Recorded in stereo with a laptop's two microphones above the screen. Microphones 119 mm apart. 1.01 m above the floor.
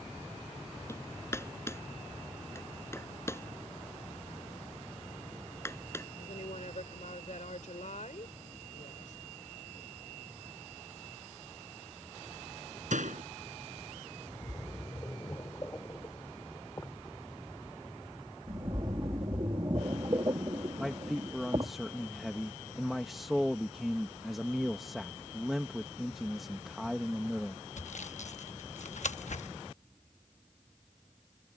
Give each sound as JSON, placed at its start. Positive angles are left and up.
{"t": 0.9, "sound": "hammering", "side_deg": 20}
{"t": 6.2, "sound": "a woman speaking", "side_deg": 75}
{"t": 12.9, "sound": "a door slam", "side_deg": -80}
{"t": 14.3, "sound": "a splash", "side_deg": 25}
{"t": 18.5, "sound": "a splash", "side_deg": -40}
{"t": 20.8, "sound": "a man speaking", "side_deg": 0}
{"t": 27.8, "sound": "sawing", "side_deg": 70}